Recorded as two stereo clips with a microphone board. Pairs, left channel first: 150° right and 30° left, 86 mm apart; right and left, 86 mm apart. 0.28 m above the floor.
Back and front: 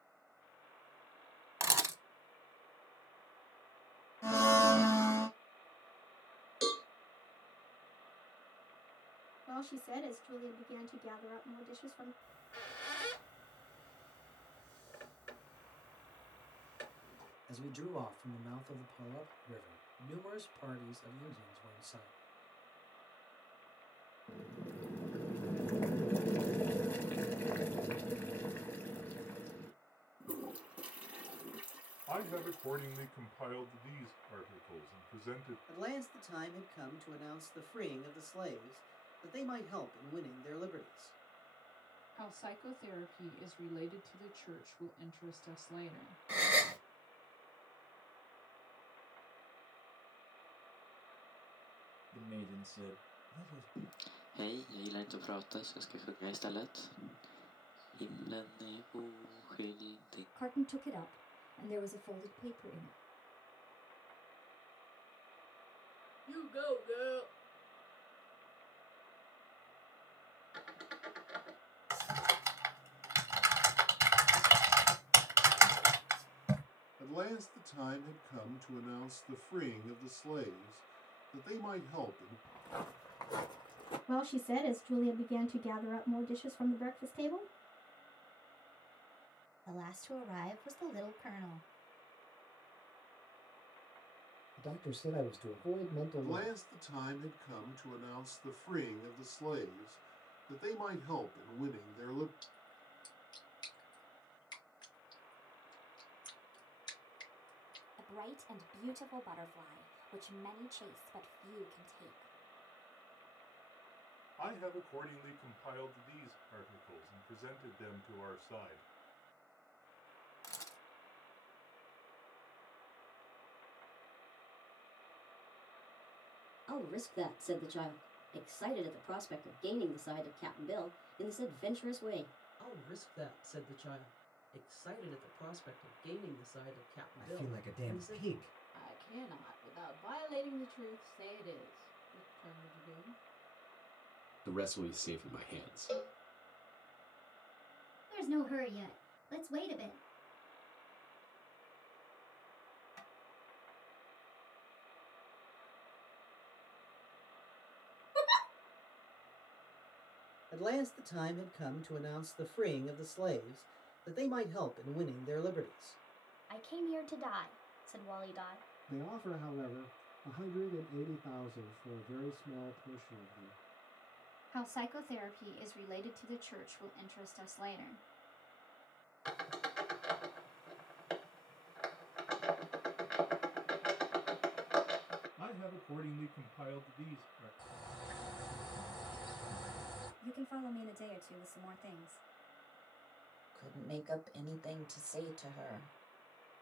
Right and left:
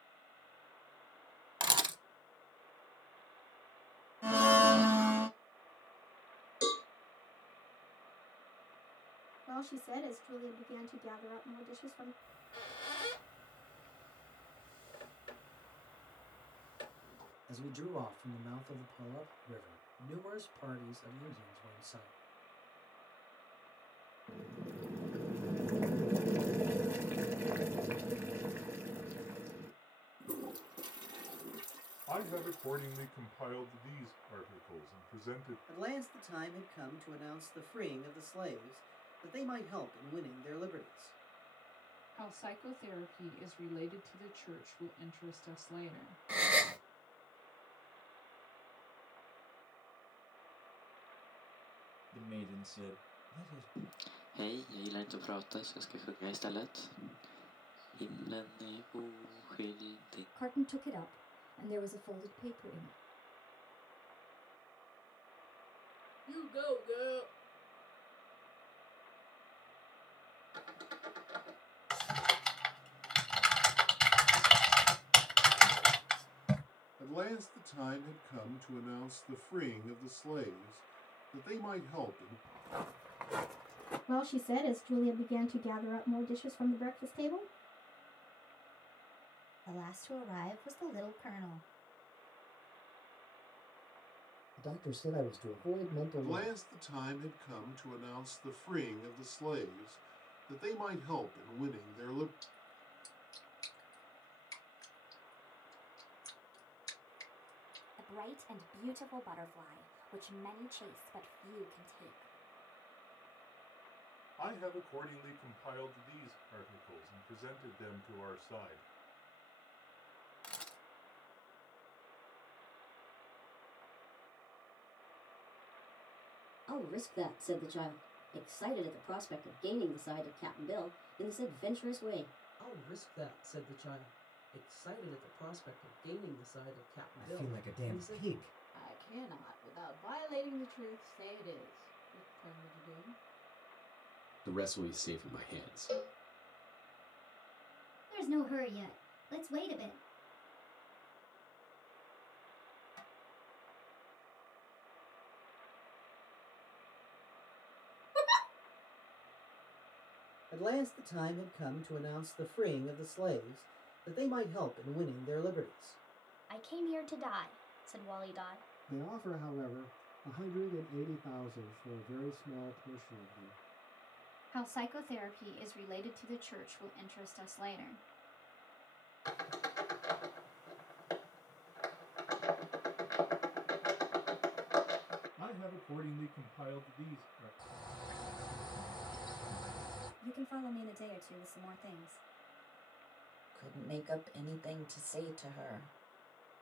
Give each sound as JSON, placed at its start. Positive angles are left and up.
{"t": 1.6, "sound": "a camera shutter", "azimuth_deg": 80, "distance_m": 0.6}
{"t": 4.2, "sound": "a blender", "azimuth_deg": 155, "distance_m": 0.8}
{"t": 6.6, "sound": "a cowbell", "azimuth_deg": -70, "distance_m": 1.4}
{"t": 9.5, "sound": "a woman speaking", "azimuth_deg": -125, "distance_m": 2.0}
{"t": 12.2, "sound": "a squeak", "azimuth_deg": -90, "distance_m": 3.0}
{"t": 17.5, "sound": "a man speaking", "azimuth_deg": 120, "distance_m": 1.5}
{"t": 24.3, "sound": "boiling", "azimuth_deg": 145, "distance_m": 0.5}
{"t": 30.2, "sound": "a toilet flushing", "azimuth_deg": 105, "distance_m": 0.8}
{"t": 32.1, "sound": "a man speaking", "azimuth_deg": -95, "distance_m": 1.6}
{"t": 35.7, "sound": "a man speaking", "azimuth_deg": 135, "distance_m": 1.7}
{"t": 42.1, "sound": "a woman speaking", "azimuth_deg": -130, "distance_m": 2.0}
{"t": 46.3, "sound": "a gasp", "azimuth_deg": 60, "distance_m": 0.8}
{"t": 52.1, "sound": "a man speaking", "azimuth_deg": 15, "distance_m": 1.2}
{"t": 53.8, "sound": "singing", "azimuth_deg": -120, "distance_m": 0.5}
{"t": 60.4, "sound": "a woman speaking", "azimuth_deg": -100, "distance_m": 2.5}
{"t": 66.3, "sound": "a child speaking", "azimuth_deg": -95, "distance_m": 3.0}
{"t": 70.5, "sound": "a squeak", "azimuth_deg": 110, "distance_m": 0.9}
{"t": 71.9, "sound": "typing on a keyboard", "azimuth_deg": -10, "distance_m": 0.6}
{"t": 77.0, "sound": "a man speaking", "azimuth_deg": -135, "distance_m": 1.8}
{"t": 82.5, "sound": "footsteps", "azimuth_deg": 135, "distance_m": 1.5}
{"t": 84.1, "sound": "a woman speaking", "azimuth_deg": -90, "distance_m": 1.7}
{"t": 89.7, "sound": "a woman speaking", "azimuth_deg": -70, "distance_m": 1.3}
{"t": 94.6, "sound": "a man speaking", "azimuth_deg": -115, "distance_m": 3.0}
{"t": 96.2, "sound": "a man speaking", "azimuth_deg": -175, "distance_m": 1.4}
{"t": 102.4, "sound": "a splash", "azimuth_deg": -125, "distance_m": 2.5}
{"t": 108.0, "sound": "a woman speaking", "azimuth_deg": 55, "distance_m": 1.2}
{"t": 114.4, "sound": "a man speaking", "azimuth_deg": -115, "distance_m": 1.4}
{"t": 120.4, "sound": "a camera shutter", "azimuth_deg": -160, "distance_m": 0.7}
{"t": 126.7, "sound": "a woman speaking", "azimuth_deg": -115, "distance_m": 3.0}
{"t": 132.6, "sound": "a woman speaking", "azimuth_deg": -125, "distance_m": 3.0}
{"t": 137.2, "sound": "a man speaking", "azimuth_deg": -110, "distance_m": 3.0}
{"t": 138.7, "sound": "a woman speaking", "azimuth_deg": -125, "distance_m": 3.0}
{"t": 144.4, "sound": "a man speaking", "azimuth_deg": -95, "distance_m": 2.5}
{"t": 145.9, "sound": "a cowbell", "azimuth_deg": -110, "distance_m": 3.0}
{"t": 148.1, "sound": "a woman speaking", "azimuth_deg": -80, "distance_m": 2.0}
{"t": 153.0, "sound": "tapping", "azimuth_deg": -105, "distance_m": 3.0}
{"t": 158.2, "sound": "a giggle", "azimuth_deg": -130, "distance_m": 1.2}
{"t": 160.5, "sound": "a man speaking", "azimuth_deg": -115, "distance_m": 3.0}
{"t": 166.5, "sound": "a woman speaking", "azimuth_deg": 160, "distance_m": 0.9}
{"t": 168.9, "sound": "a man speaking", "azimuth_deg": -105, "distance_m": 2.5}
{"t": 174.5, "sound": "a woman speaking", "azimuth_deg": -130, "distance_m": 1.6}
{"t": 179.2, "sound": "a squeak", "azimuth_deg": -70, "distance_m": 0.8}
{"t": 185.4, "sound": "a man speaking", "azimuth_deg": -85, "distance_m": 2.0}
{"t": 187.6, "sound": "a bird", "azimuth_deg": -120, "distance_m": 3.0}
{"t": 190.2, "sound": "a woman speaking", "azimuth_deg": -105, "distance_m": 1.9}
{"t": 193.6, "sound": "a woman speaking", "azimuth_deg": 90, "distance_m": 1.5}